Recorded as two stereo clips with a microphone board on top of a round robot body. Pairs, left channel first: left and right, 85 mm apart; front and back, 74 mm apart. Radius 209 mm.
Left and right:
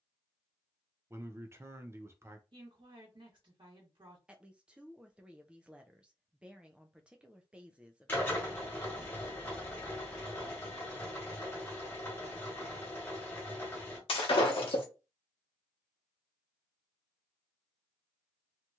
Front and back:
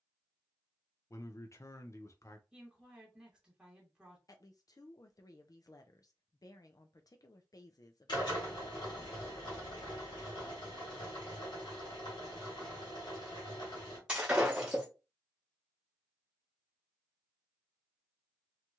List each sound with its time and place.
1.1 s a man speaking: 35° right, 0.6 m
2.5 s a woman speaking: 100° right, 1.3 m
4.3 s a woman speaking: 15° right, 0.5 m
8.1 s a drill: 20° left, 1.5 m
14.1 s breaking glass: 105° left, 0.9 m